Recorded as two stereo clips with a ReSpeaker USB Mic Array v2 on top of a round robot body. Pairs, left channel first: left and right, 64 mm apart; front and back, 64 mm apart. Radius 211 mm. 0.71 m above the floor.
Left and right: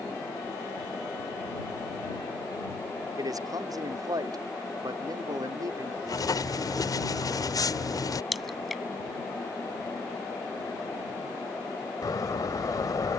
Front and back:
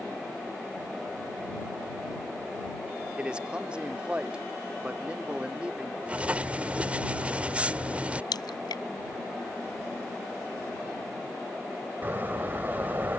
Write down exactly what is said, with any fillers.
It is clumsy in flight, but nimble in leaping.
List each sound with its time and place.
3.2 s a man speaking: 105° right
6.1 s writing: 110° left
8.3 s a crack: straight ahead
12.0 s a door slam: 120° left